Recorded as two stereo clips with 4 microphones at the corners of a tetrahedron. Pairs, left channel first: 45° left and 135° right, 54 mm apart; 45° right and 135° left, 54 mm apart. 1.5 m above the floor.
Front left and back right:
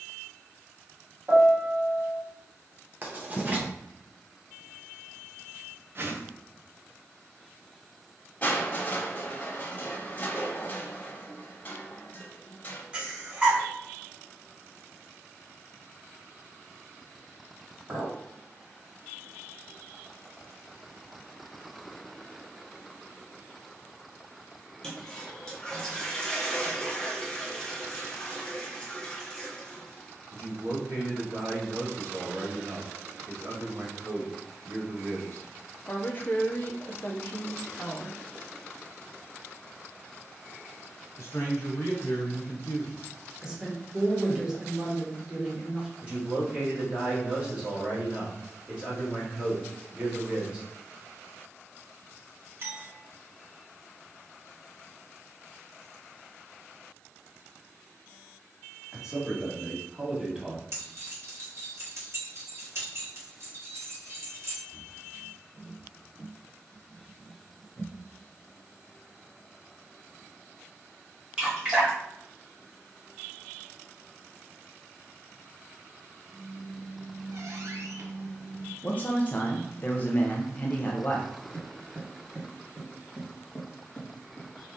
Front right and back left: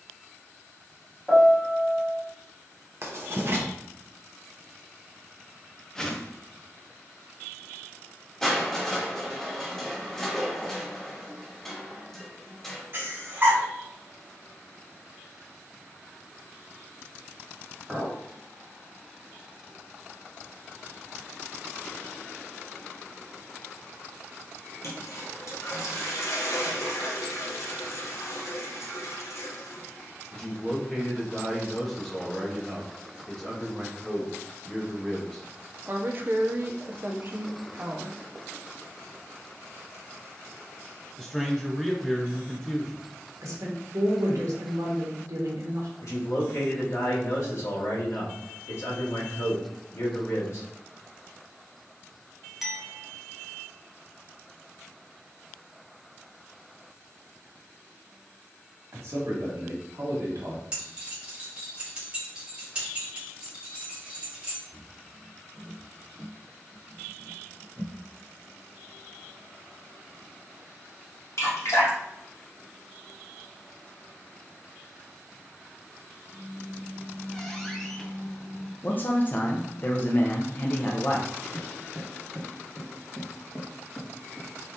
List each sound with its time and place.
1.3 s a piano: 125° right, 1.5 m
3.0 s writing: 170° left, 0.9 m
6.0 s a whoosh: 120° right, 0.6 m
8.4 s crushing: 30° left, 1.2 m
12.9 s breathing: 160° left, 2 m
17.9 s a clink: 150° right, 2 m
24.8 s a toilet flushing: 30° right, 0.9 m
30.3 s a man speaking: 130° right, 1.5 m
35.9 s a woman speaking: 90° left, 0.6 m
41.2 s a man speaking: 50° left, 1.3 m
43.4 s a woman speaking: 145° left, 1.3 m
46.0 s a man speaking: 75° right, 2 m
52.6 s a clink: 145° right, 1.0 m
58.9 s a man speaking: 150° left, 1.7 m
60.7 s keys jangling: 160° right, 1.6 m
64.7 s footsteps: 55° left, 1.6 m; by 68.0 s 165° right, 2 m
71.4 s dripping: 70° right, 1.8 m
76.3 s a squeak: 130° right, 0.7 m
78.8 s a man speaking: 5° right, 0.6 m
81.5 s footsteps: 135° right, 2 m; by 84.5 s 10° left, 1.6 m